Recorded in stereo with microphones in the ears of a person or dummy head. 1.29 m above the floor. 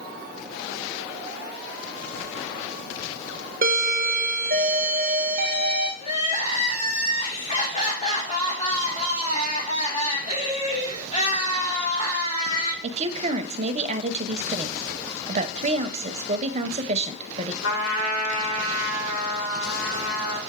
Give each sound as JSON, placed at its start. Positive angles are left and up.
{"t": 3.6, "sound": "a doorbell", "side_deg": -50, "distance_m": 0.5}
{"t": 6.0, "sound": "crying", "side_deg": 40, "distance_m": 1.3}
{"t": 12.8, "sound": "a woman speaking", "side_deg": -40, "distance_m": 0.5}
{"t": 17.6, "sound": "a trumpet", "side_deg": 65, "distance_m": 2.0}